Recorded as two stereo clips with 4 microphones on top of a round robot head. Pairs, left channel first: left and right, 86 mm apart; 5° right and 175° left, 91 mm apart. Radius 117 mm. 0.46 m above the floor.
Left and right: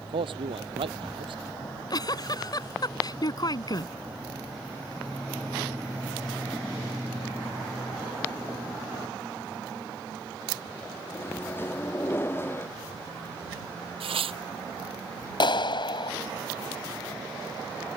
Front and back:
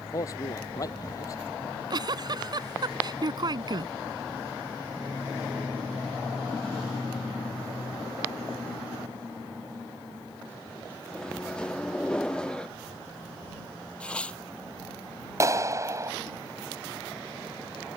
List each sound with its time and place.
0.1 s a man speaking: 65° right
1.6 s a giggle: 130° left
11.1 s a microwave: 65° left
14.0 s tearing paper: 85° right
15.4 s a clap: 115° left